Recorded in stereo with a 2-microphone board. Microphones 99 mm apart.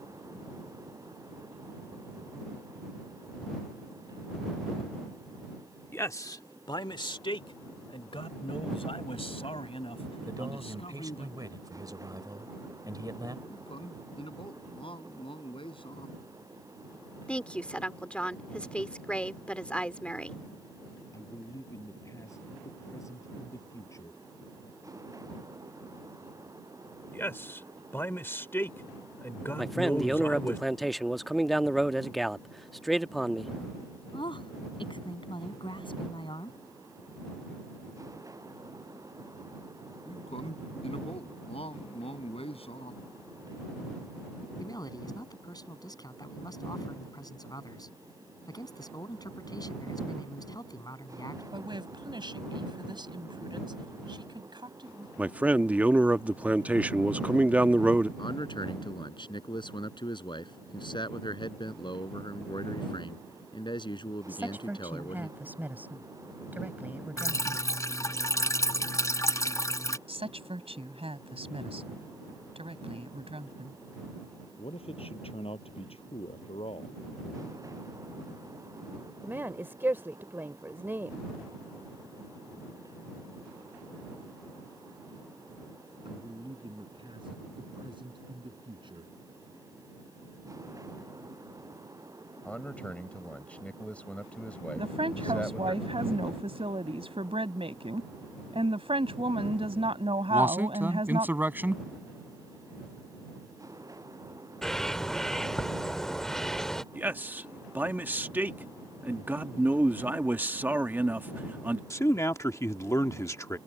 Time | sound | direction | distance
5.9 | a man speaking | 25° left (ahead or behind) | ?
10.3 | a man speaking | 40° right (ahead or behind) | ?
13.5 | a man speaking | 60° left (ahead or behind) | ?
17.3 | a woman speaking | 10° left (ahead or behind) | ?
21.1 | a man speaking | 30° left (ahead or behind) | ?
27.1 | a man speaking | 25° left (ahead or behind) | ?
29.6 | a man speaking | centre (ahead or behind) | ?
34.1 | a woman speaking | 60° left (ahead or behind) | ?
40.0 | a man speaking | 80° left | ?
44.6 | a man speaking | 40° left (ahead or behind) | ?
51.5 | a woman speaking | 50° right (ahead or behind) | ?
55.2 | a man speaking | 15° right (ahead or behind) | ?
58.2 | a man speaking | 50° left (ahead or behind) | ?
64.3 | a woman speaking | 20° right (ahead or behind) | ?
67.2 | dripping | 35° left (ahead or behind) | ?
70.1 | a woman speaking | 75° right (ahead or behind) | ?
74.6 | a man speaking | 75° left (ahead or behind) | ?
79.2 | a woman speaking | 25° right (ahead or behind) | ?
86.0 | a man speaking | 55° right (ahead or behind) | ?
92.5 | a man speaking | 15° left (ahead or behind) | ?
94.8 | a woman speaking | 70° right (ahead or behind) | ?
100.3 | a man speaking | 20° right (ahead or behind) | ?
104.6 | a bird | 5° left (ahead or behind) | ?
106.9 | a man speaking | 20° right (ahead or behind) | ?
111.9 | a man speaking | 30° left (ahead or behind) | ?